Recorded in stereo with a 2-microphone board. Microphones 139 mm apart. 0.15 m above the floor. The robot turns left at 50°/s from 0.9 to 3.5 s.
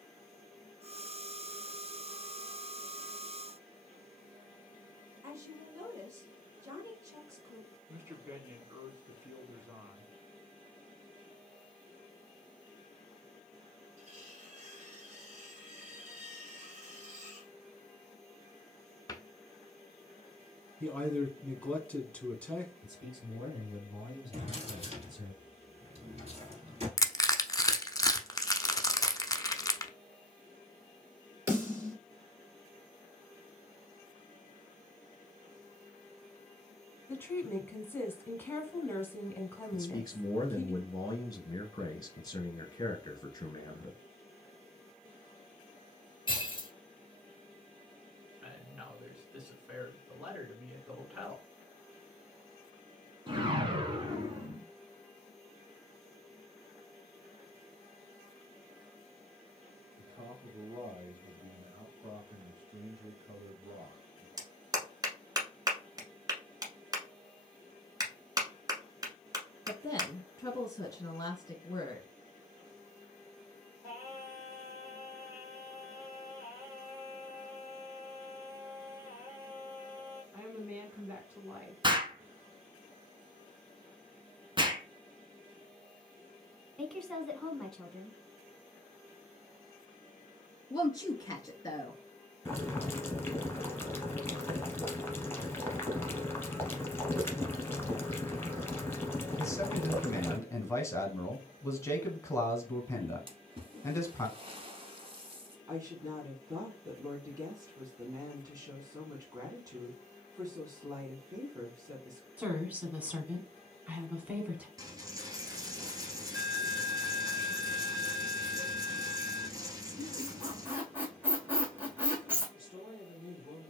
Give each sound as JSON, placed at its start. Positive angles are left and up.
{"t": 5.2, "sound": "a woman speaking", "side_deg": -20, "distance_m": 1.7}
{"t": 7.9, "sound": "a man speaking", "side_deg": -20, "distance_m": 1.0}
{"t": 14.0, "sound": "cutlery clinking", "side_deg": -50, "distance_m": 1.9}
{"t": 19.1, "sound": "a cupboard door", "side_deg": 25, "distance_m": 0.5}
{"t": 20.8, "sound": "a man speaking", "side_deg": 10, "distance_m": 1.1}
{"t": 22.8, "sound": "a man speaking", "side_deg": -35, "distance_m": 2.5}
{"t": 24.3, "sound": "a drawer", "side_deg": -45, "distance_m": 1.8}
{"t": 27.0, "sound": "crushing", "side_deg": 25, "distance_m": 0.6}
{"t": 31.5, "sound": "a snare drum", "side_deg": -20, "distance_m": 2.5}
{"t": 37.1, "sound": "a woman speaking", "side_deg": 15, "distance_m": 1.0}
{"t": 39.7, "sound": "a man speaking", "side_deg": 25, "distance_m": 1.8}
{"t": 46.3, "sound": "breaking glass", "side_deg": 35, "distance_m": 0.9}
{"t": 48.4, "sound": "a man speaking", "side_deg": -5, "distance_m": 1.8}
{"t": 53.3, "sound": "a whoosh", "side_deg": -35, "distance_m": 0.9}
{"t": 60.0, "sound": "a man speaking", "side_deg": -35, "distance_m": 2.0}
{"t": 64.4, "sound": "a clap", "side_deg": -25, "distance_m": 1.2}
{"t": 69.7, "sound": "a woman speaking", "side_deg": 20, "distance_m": 1.9}
{"t": 73.8, "sound": "singing", "side_deg": -25, "distance_m": 1.8}
{"t": 80.3, "sound": "a woman speaking", "side_deg": -10, "distance_m": 1.7}
{"t": 81.8, "sound": "an explosion", "side_deg": -35, "distance_m": 0.7}
{"t": 86.8, "sound": "a woman speaking", "side_deg": 5, "distance_m": 1.2}
{"t": 90.7, "sound": "a woman speaking", "side_deg": 20, "distance_m": 2.0}
{"t": 92.5, "sound": "boiling", "side_deg": 15, "distance_m": 1.1}
{"t": 99.4, "sound": "a man speaking", "side_deg": 20, "distance_m": 1.0}
{"t": 103.3, "sound": "a splash", "side_deg": -40, "distance_m": 0.9}
{"t": 105.7, "sound": "a woman speaking", "side_deg": -25, "distance_m": 1.2}
{"t": 112.4, "sound": "a woman speaking", "side_deg": -10, "distance_m": 1.1}
{"t": 114.8, "sound": "a dropped coin", "side_deg": -25, "distance_m": 0.9}
{"t": 120.0, "sound": "a squeak", "side_deg": -15, "distance_m": 1.4}
{"t": 122.5, "sound": "a woman speaking", "side_deg": 15, "distance_m": 2.5}